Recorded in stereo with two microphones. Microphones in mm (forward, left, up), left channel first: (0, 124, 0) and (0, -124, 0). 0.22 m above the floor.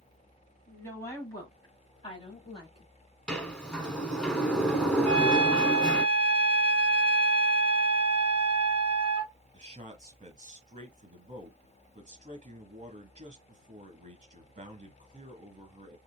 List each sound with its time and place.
0.7 s a woman speaking: 10° left (ahead or behind), 2 m; by 2.9 s 25° left (ahead or behind), 1.7 m
3.3 s a sliding door: 5° left (ahead or behind), 0.9 m
5.0 s a trumpet: 20° right (ahead or behind), 2.5 m
9.5 s a man speaking: 30° right (ahead or behind), 1.2 m